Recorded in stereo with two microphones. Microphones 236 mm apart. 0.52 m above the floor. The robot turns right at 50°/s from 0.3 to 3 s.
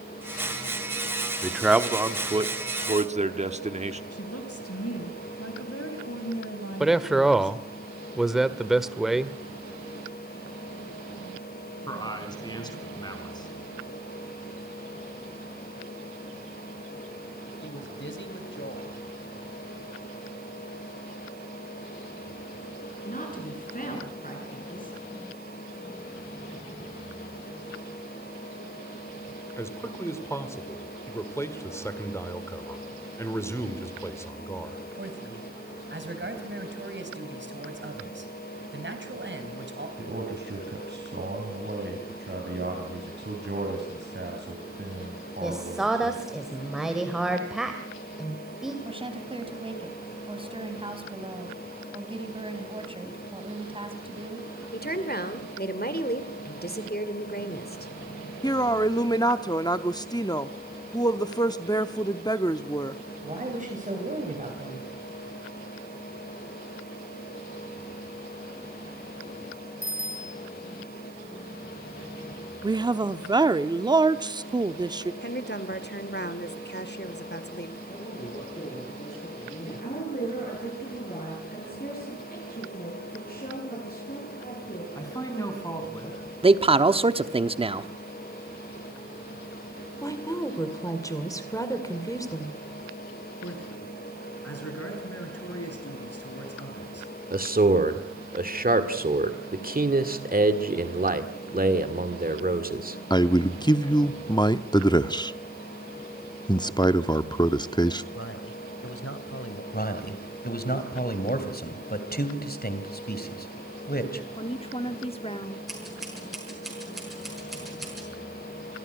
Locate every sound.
1.4 s a man speaking: centre (ahead or behind), 1.2 m; by 4.0 s 30° right (ahead or behind), 1.2 m
4.1 s a woman speaking: 75° left (ahead or behind), 4 m
6.8 s a man speaking: centre (ahead or behind), 1.3 m
11.9 s a man speaking: 15° left (ahead or behind), 4.5 m
17.6 s a man speaking: 50° left (ahead or behind), 3 m
23.0 s a woman speaking: 35° left (ahead or behind), 7 m
29.6 s a man speaking: 10° left (ahead or behind), 2 m
35.0 s a man speaking: 50° right (ahead or behind), 4 m
40.0 s a man speaking: 45° right (ahead or behind), 3 m
45.4 s a woman speaking: 5° right (ahead or behind), 1.9 m
48.9 s a woman speaking: 20° right (ahead or behind), 3.5 m
54.7 s a woman speaking: 40° left (ahead or behind), 2 m
58.4 s a woman speaking: 15° left (ahead or behind), 0.6 m
63.2 s a woman speaking: 35° right (ahead or behind), 3.5 m
69.8 s a bicycle bell: 65° right (ahead or behind), 4.5 m
72.6 s a woman speaking: 20° right (ahead or behind), 0.8 m
75.2 s a woman speaking: 45° left (ahead or behind), 1.4 m
77.9 s a man speaking: 30° left (ahead or behind), 9 m
79.7 s a woman speaking: 40° left (ahead or behind), 9 m
85.0 s a man speaking: 15° left (ahead or behind), 5 m
86.4 s a man speaking: 25° right (ahead or behind), 0.9 m
90.0 s a woman speaking: 15° left (ahead or behind), 2 m
93.4 s a man speaking: 80° left, 7 m
97.3 s a man speaking: 40° right (ahead or behind), 1.9 m
103.1 s a man speaking: 20° left (ahead or behind), 0.7 m
108.2 s a man speaking: 65° left (ahead or behind), 2.0 m
109.7 s a man speaking: 40° left (ahead or behind), 2.5 m
114.4 s a woman speaking: 25° left (ahead or behind), 0.9 m
115.7 s scissors: centre (ahead or behind), 9.5 m